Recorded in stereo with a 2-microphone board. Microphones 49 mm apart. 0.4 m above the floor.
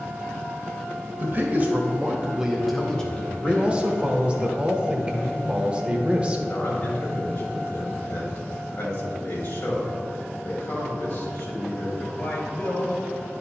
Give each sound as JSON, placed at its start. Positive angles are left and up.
{"t": 1.2, "sound": "a man speaking", "side_deg": -40, "distance_m": 1.4}
{"t": 3.5, "sound": "a man speaking", "side_deg": -20, "distance_m": 0.9}
{"t": 6.5, "sound": "a man speaking", "side_deg": 60, "distance_m": 2.0}
{"t": 12.2, "sound": "a man speaking", "side_deg": 50, "distance_m": 1.8}